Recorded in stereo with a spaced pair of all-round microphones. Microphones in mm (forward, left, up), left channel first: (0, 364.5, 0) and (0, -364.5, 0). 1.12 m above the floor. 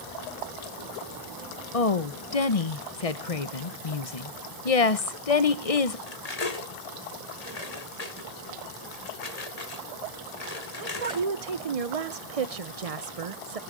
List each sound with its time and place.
1.7 s a woman speaking: 55° left (ahead or behind), 1.2 m
6.1 s cutlery clinking: 65° left (ahead or behind), 2.0 m
10.8 s a woman speaking: 55° right (ahead or behind), 0.8 m